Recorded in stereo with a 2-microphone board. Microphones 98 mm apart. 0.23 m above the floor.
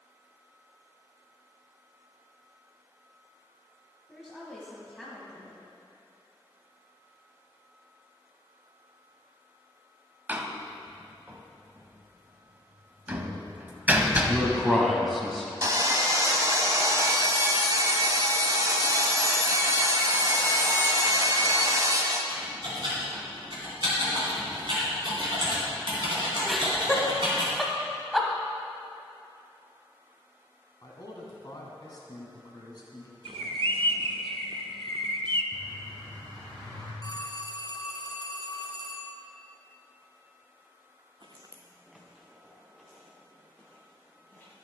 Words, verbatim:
There's always some talent in it. You're crying, sister. I ordered five estimate recruits in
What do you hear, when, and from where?
4.1 s a woman speaking: centre (ahead or behind), 1.6 m
10.3 s a door slam: 15° right (ahead or behind), 0.7 m
14.3 s a man speaking: centre (ahead or behind), 1.5 m
15.6 s sawing: 35° right (ahead or behind), 0.9 m
22.3 s typing on a keyboard: 55° right (ahead or behind), 2.5 m
26.4 s laughter: centre (ahead or behind), 1.1 m
30.8 s a man speaking: 45° left (ahead or behind), 1.8 m
33.2 s a bird: 75° right (ahead or behind), 0.5 m
35.5 s a bird: 10° left (ahead or behind), 3 m
37.0 s a phone ringing: 50° left (ahead or behind), 1.1 m
41.2 s footsteps: 55° right (ahead or behind), 0.9 m; by 44.6 s 15° left (ahead or behind), 5 m